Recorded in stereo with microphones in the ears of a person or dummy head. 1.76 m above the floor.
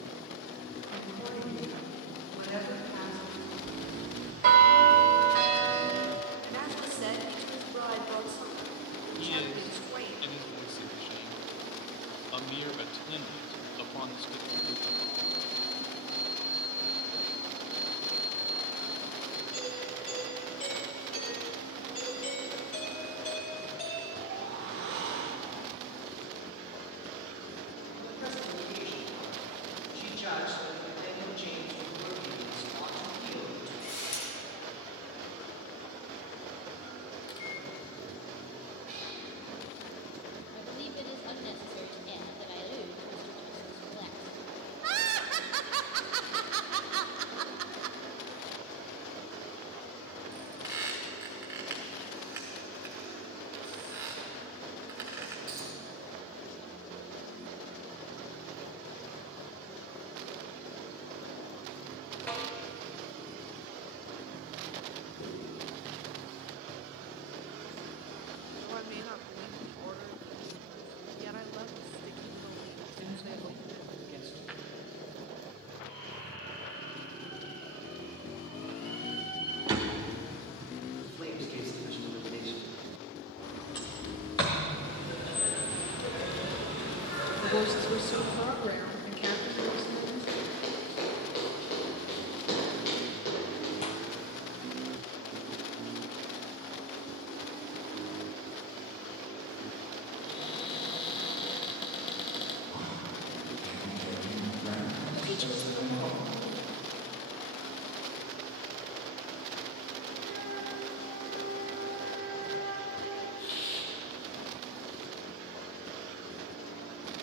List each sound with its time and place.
0.9 s a woman speaking: 65° left (ahead or behind), 3.5 m
3.6 s a bell: 50° right (ahead or behind), 1.3 m
6.5 s a woman speaking: 65° right (ahead or behind), 1.8 m
9.2 s a man speaking: 30° left (ahead or behind), 0.5 m
14.5 s an alarm clock: 10° right (ahead or behind), 4 m
19.5 s a doorbell: 45° left (ahead or behind), 5.5 m
24.1 s a whoosh: 65° right (ahead or behind), 1.4 m
27.9 s a man speaking: 60° left (ahead or behind), 7 m
33.8 s a camera shutter: 65° left (ahead or behind), 7 m
37.2 s a microwave: 20° left (ahead or behind), 0.7 m
38.9 s a cat meowing: 40° right (ahead or behind), 3.5 m
40.5 s a woman speaking: 30° left (ahead or behind), 0.9 m
44.8 s laughter: 85° right, 1.0 m
50.3 s a squeak: 20° right (ahead or behind), 1.8 m
55.5 s a dropped coin: 20° right (ahead or behind), 1.7 m
62.3 s a snare drum: 10° left (ahead or behind), 3 m
65.2 s a zipper: 70° left (ahead or behind), 7 m
68.6 s a woman speaking: 60° right (ahead or behind), 0.5 m
72.9 s a man speaking: 20° right (ahead or behind), 2 m
74.5 s a drawer: 5° right (ahead or behind), 0.9 m
75.9 s a squeak: 50° left (ahead or behind), 7 m
79.7 s a door slam: 20° right (ahead or behind), 1.2 m
81.0 s a man speaking: 10° left (ahead or behind), 4.5 m
83.4 s a sliding door: 15° left (ahead or behind), 1.7 m
84.8 s laughter: 65° left (ahead or behind), 6.5 m
87.4 s a woman speaking: 25° left (ahead or behind), 1.9 m
89.2 s running footsteps: 45° left (ahead or behind), 7 m; by 93.7 s 50° left (ahead or behind), 12 m
93.8 s a gunshot: 30° left (ahead or behind), 0.8 m
100.2 s a cupboard door: 25° left (ahead or behind), 1.1 m
102.7 s a man speaking: 30° left (ahead or behind), 4 m
105.2 s a woman speaking: 70° left (ahead or behind), 1.1 m
110.2 s a flute: 65° left (ahead or behind), 3.5 m
113.4 s a hiss: 40° left (ahead or behind), 4 m